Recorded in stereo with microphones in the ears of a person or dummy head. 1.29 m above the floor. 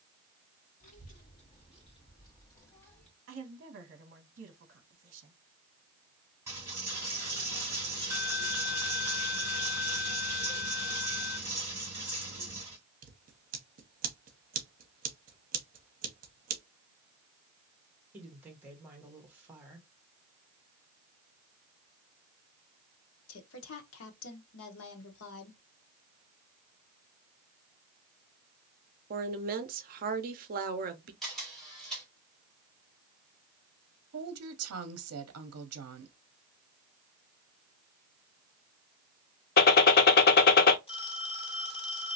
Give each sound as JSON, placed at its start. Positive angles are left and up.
{"t": 0.8, "sound": "a child speaking", "side_deg": 45, "distance_m": 1.8}
{"t": 3.3, "sound": "a woman speaking", "side_deg": -45, "distance_m": 0.9}
{"t": 6.5, "sound": "a dropped coin", "side_deg": -15, "distance_m": 2.0}
{"t": 13.0, "sound": "scissors", "side_deg": -40, "distance_m": 0.9}
{"t": 18.1, "sound": "a woman speaking", "side_deg": -5, "distance_m": 1.1}
{"t": 23.3, "sound": "a woman speaking", "side_deg": 75, "distance_m": 1.0}
{"t": 29.1, "sound": "a woman speaking", "side_deg": -40, "distance_m": 0.6}
{"t": 31.2, "sound": "a camera shutter", "side_deg": 5, "distance_m": 1.7}
{"t": 34.1, "sound": "a woman speaking", "side_deg": -65, "distance_m": 0.6}
{"t": 39.6, "sound": "a gunshot", "side_deg": 50, "distance_m": 0.6}
{"t": 40.9, "sound": "a phone ringing", "side_deg": 30, "distance_m": 2.5}